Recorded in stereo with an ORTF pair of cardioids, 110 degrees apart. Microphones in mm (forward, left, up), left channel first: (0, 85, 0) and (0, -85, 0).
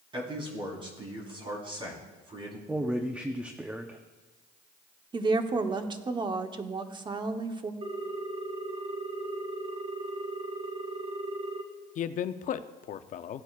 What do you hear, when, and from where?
0.1 s a man speaking: 30° right, 4 m
2.7 s a man speaking: 10° right, 0.6 m
5.1 s a woman speaking: 25° right, 0.9 m
7.8 s a ringtone: 35° right, 2 m
11.9 s a man speaking: 50° left, 0.6 m